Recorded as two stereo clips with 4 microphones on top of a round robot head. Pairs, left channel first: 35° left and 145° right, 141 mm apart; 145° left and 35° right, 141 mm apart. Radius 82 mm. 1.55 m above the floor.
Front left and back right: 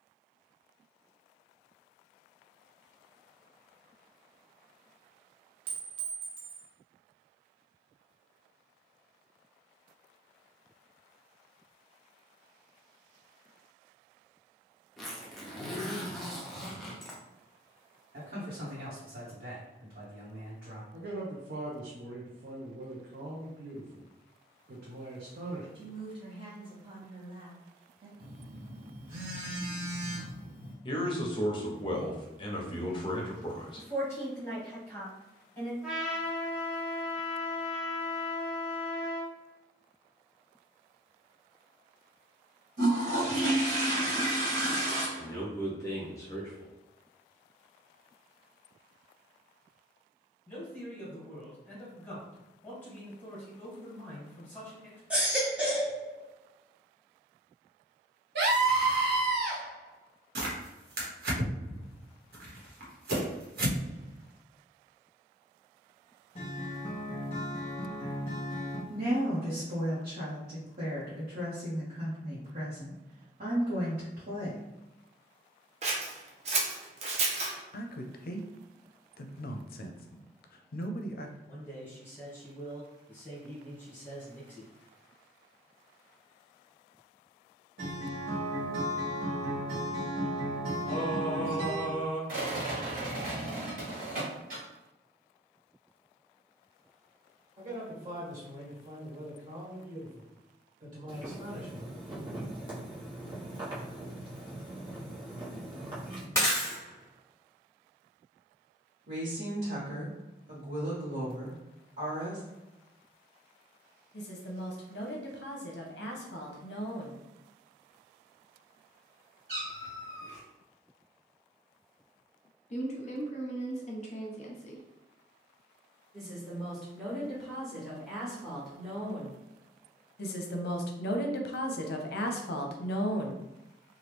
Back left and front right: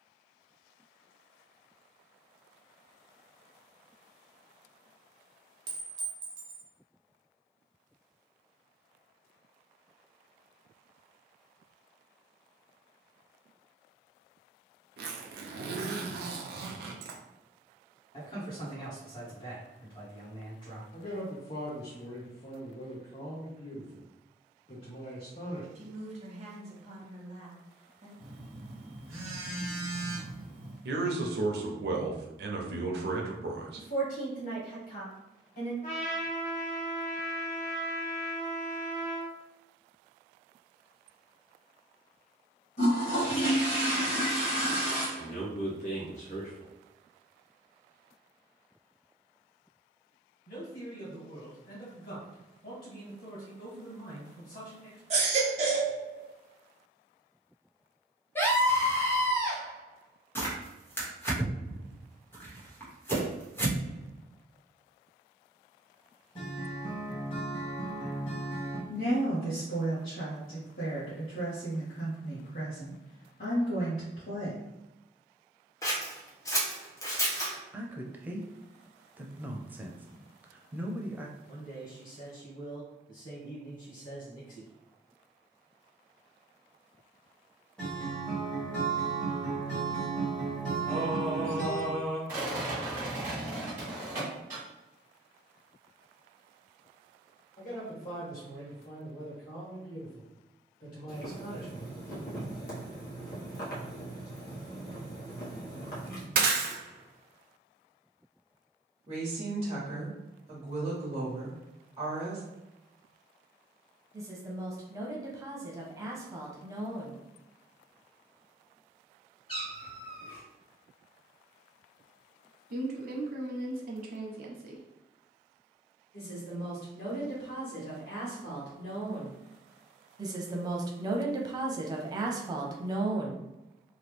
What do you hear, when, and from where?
5.7 s a clink: 95° right, 0.5 m
15.0 s a zipper: 50° right, 0.6 m
18.1 s a man speaking: 160° right, 1.1 m
20.9 s a man speaking: 170° right, 0.6 m
25.8 s a woman speaking: 85° right, 1.2 m
28.2 s a phone buzzing: 110° right, 1.6 m
30.9 s a man speaking: 20° right, 0.7 m
33.8 s a woman speaking: 105° left, 1.5 m
35.8 s a trumpet: 135° left, 0.6 m
42.8 s a toilet flushing: straight behind, 1.7 m
45.2 s a man speaking: 105° left, 0.8 m
50.5 s a man speaking: 115° left, 1.5 m
55.1 s a baby crying: 65° right, 0.8 m
58.4 s a scream: 140° right, 1.1 m
60.4 s tearing paper: 140° right, 1.1 m
66.3 s a guitar: 90° left, 1.1 m
68.9 s a woman speaking: 175° left, 1.0 m
75.8 s scissors: 160° right, 0.5 m
77.7 s a man speaking: 40° left, 0.5 m
81.5 s a man speaking: 110° left, 1.5 m
87.8 s a guitar: 130° right, 1.4 m
90.9 s singing: 70° left, 0.9 m
92.3 s a rattle: 110° right, 1.7 m
97.6 s a man speaking: 165° left, 1.6 m
101.1 s boiling: 160° left, 1.2 m
106.3 s breaking glass: 35° right, 0.9 m
109.1 s a woman speaking: 105° right, 1.2 m
114.1 s a woman speaking: 30° left, 0.6 m
119.5 s a cat meowing: 175° right, 2.0 m
122.7 s a woman speaking: 10° right, 0.8 m
126.1 s a woman speaking: 125° left, 1.4 m
130.2 s a woman speaking: 30° left, 0.6 m